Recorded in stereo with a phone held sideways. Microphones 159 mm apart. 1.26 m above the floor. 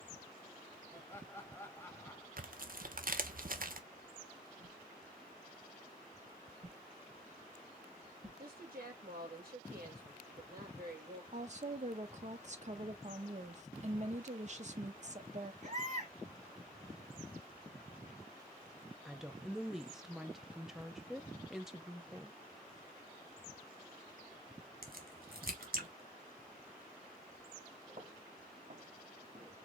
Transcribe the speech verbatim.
Mister Jack Maldon shook hands, but not very well. Also, there were cloths covered upon the earth, and many delicious meats set there. I don't in the least mind taking charge of it, answered Wingfold.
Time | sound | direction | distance
0.9 | laughter | 15° left (ahead or behind) | 1.0 m
2.4 | tearing paper | 65° right (ahead or behind) | 0.6 m
4.6 | a whoosh | 50° right (ahead or behind) | 2 m
8.4 | a woman speaking | 70° right (ahead or behind) | 1.7 m
11.3 | a woman speaking | 50° right (ahead or behind) | 0.7 m
15.6 | a baby crying | 55° right (ahead or behind) | 3 m
19.1 | a woman speaking | centre (ahead or behind) | 0.5 m
24.8 | a crack | 70° right (ahead or behind) | 1.2 m
27.9 | footsteps | 55° right (ahead or behind) | 2.5 m